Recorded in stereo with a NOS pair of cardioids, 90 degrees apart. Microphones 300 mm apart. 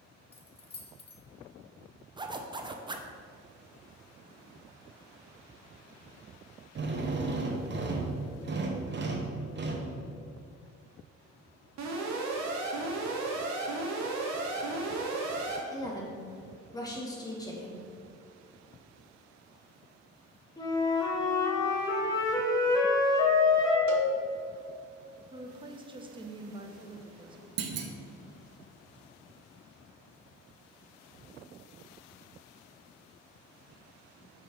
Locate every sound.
0.3 s keys jangling: 20° left, 0.7 m
2.2 s a zipper: 15° right, 0.5 m
6.8 s a drill: 40° right, 0.9 m
11.8 s an alarm: 65° right, 1.1 m
15.7 s a woman speaking: 15° left, 1.0 m
20.6 s a flute: 15° left, 1.2 m
23.9 s a cowbell: 65° right, 0.9 m
25.3 s a woman speaking: 15° right, 0.7 m
27.6 s a clunk: 55° right, 0.7 m